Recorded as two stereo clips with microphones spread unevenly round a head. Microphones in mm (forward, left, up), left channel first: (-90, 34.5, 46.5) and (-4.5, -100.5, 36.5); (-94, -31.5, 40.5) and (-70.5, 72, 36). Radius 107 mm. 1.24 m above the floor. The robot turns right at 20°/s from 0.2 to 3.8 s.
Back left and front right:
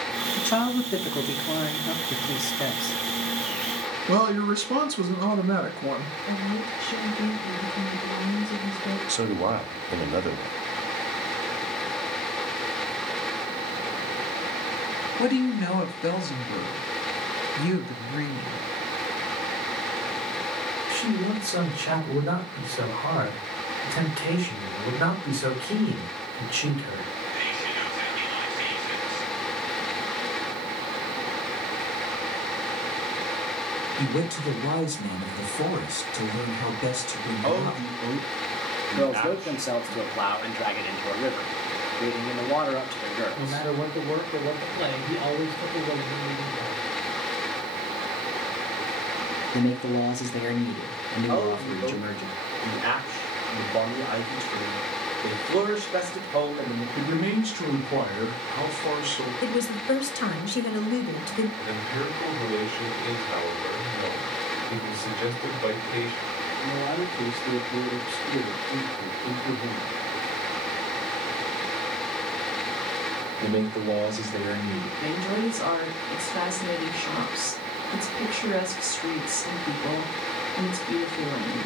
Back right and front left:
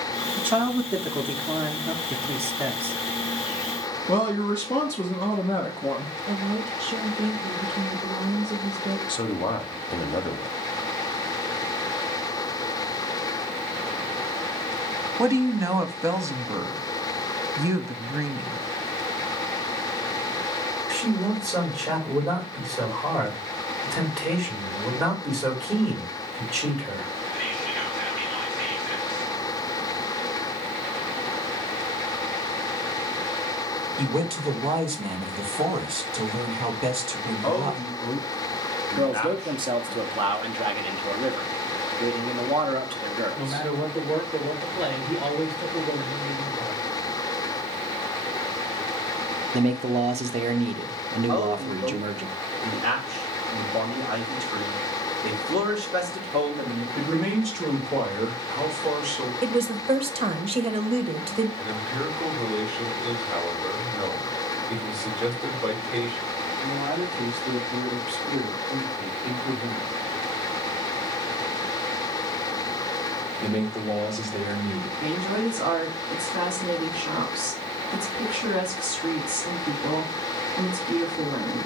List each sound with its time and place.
0.4 s a man speaking: 40° left, 0.6 m; by 3.0 s 95° left, 0.6 m
4.1 s a woman speaking: 35° right, 1.1 m
6.3 s a woman speaking: 95° left, 1.0 m
9.1 s a man speaking: 75° right, 0.6 m
15.2 s a woman speaking: 140° left, 0.7 m
20.9 s a man speaking: 5° left, 2.5 m
27.3 s whispering: 5° right, 0.9 m
34.0 s a man speaking: 105° left, 1.4 m
37.4 s a man speaking: 70° right, 0.7 m
39.0 s a man speaking: 55° left, 0.8 m
43.4 s a man speaking: 5° left, 1.4 m
49.5 s a man speaking: 90° left, 0.6 m
51.3 s a man speaking: 20° left, 1.5 m
57.0 s a man speaking: straight ahead, 1.4 m
59.4 s a woman speaking: 110° left, 0.9 m
61.6 s a man speaking: 15° left, 2.5 m
66.6 s a man speaking: 60° left, 1.3 m
73.4 s a man speaking: 10° left, 1.5 m
75.0 s a woman speaking: 30° left, 2.5 m